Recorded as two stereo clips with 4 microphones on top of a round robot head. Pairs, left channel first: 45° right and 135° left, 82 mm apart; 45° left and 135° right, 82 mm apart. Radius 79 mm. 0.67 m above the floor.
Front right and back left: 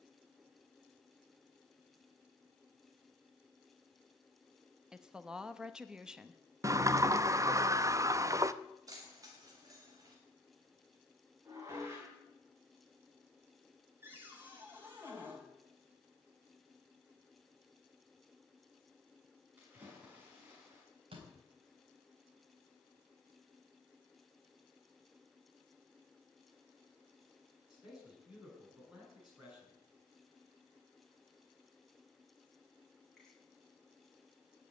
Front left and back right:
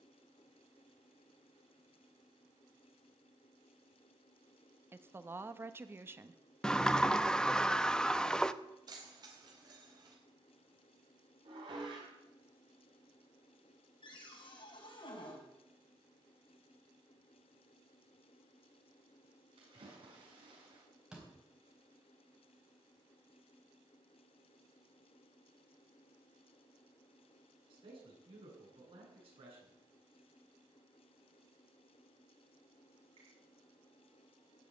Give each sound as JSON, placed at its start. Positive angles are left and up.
{"t": 4.9, "sound": "a woman speaking", "azimuth_deg": -150, "distance_m": 1.1}
{"t": 6.6, "sound": "a sliding door", "azimuth_deg": 120, "distance_m": 0.8}
{"t": 8.9, "sound": "keys jangling", "azimuth_deg": -175, "distance_m": 3.5}
{"t": 11.4, "sound": "dishes clattering", "azimuth_deg": -165, "distance_m": 4.0}
{"t": 14.0, "sound": "a cupboard door", "azimuth_deg": 70, "distance_m": 6.0}
{"t": 19.6, "sound": "a splash", "azimuth_deg": -150, "distance_m": 6.0}
{"t": 21.1, "sound": "a door slam", "azimuth_deg": 145, "distance_m": 4.5}
{"t": 27.7, "sound": "a man speaking", "azimuth_deg": -140, "distance_m": 8.0}
{"t": 33.2, "sound": "a finger snap", "azimuth_deg": -130, "distance_m": 9.5}